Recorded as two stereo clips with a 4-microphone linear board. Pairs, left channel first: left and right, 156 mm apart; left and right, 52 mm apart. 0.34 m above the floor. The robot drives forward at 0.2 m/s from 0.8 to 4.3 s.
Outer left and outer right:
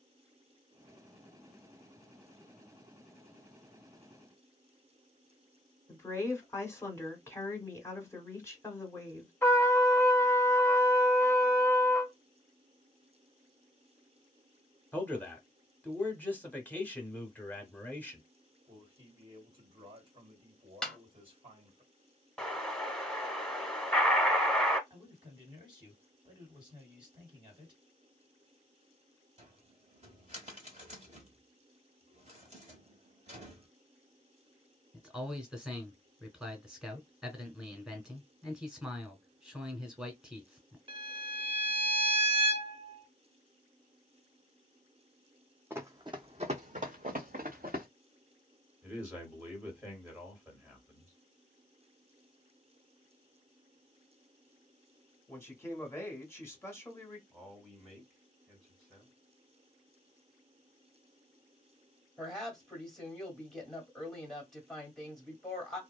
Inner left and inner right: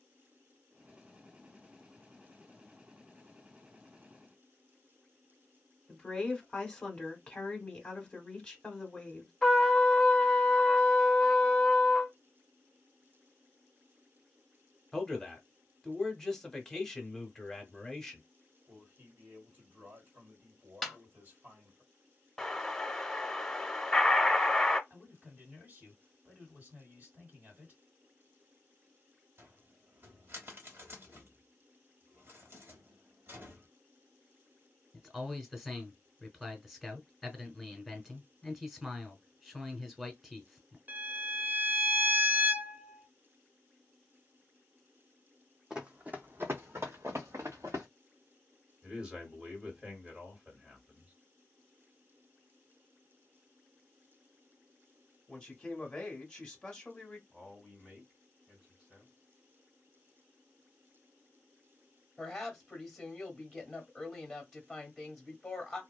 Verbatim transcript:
The brave Icelander carried me out of the reach of the waves. Told her that. The word justification moved her admiration. Will he be able to draw it from the deep water with his fine fur? I would have come to nurse you, but it was no use thinking of it. It's always the same, replied the scout, evidently inventing, and he smiled, showing his white teeth. It is, I believe, a thing that often happens. When she came of age, she specially re- All we make, answered Sam. Perhaps pretty soon you'll be getting up early enough to find things before I...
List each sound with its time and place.
5.9 s a woman speaking: 20° left (ahead or behind), 0.9 m
9.4 s a trumpet: 15° left (ahead or behind), 0.6 m
14.9 s a man speaking: 10° left (ahead or behind), 0.8 m
18.7 s a man speaking: 35° right (ahead or behind), 2.0 m
20.8 s a snare drum: 5° left (ahead or behind), 0.6 m
22.4 s an explosion: 5° left (ahead or behind), 0.6 m
24.9 s a man speaking: 30° right (ahead or behind), 2 m
29.4 s a cupboard door: 50° right (ahead or behind), 1.1 m
34.9 s a man speaking: centre (ahead or behind), 0.9 m
40.9 s a violin: 35° right (ahead or behind), 0.6 m
45.7 s running footsteps: 10° right (ahead or behind), 0.7 m; by 47.9 s 75° right (ahead or behind), 1.3 m
48.8 s a man speaking: 10° right (ahead or behind), 1.7 m
55.3 s a man speaking: 20° left (ahead or behind), 1.0 m
57.3 s a man speaking: centre (ahead or behind), 2 m
62.2 s a woman speaking: 5° left (ahead or behind), 1.5 m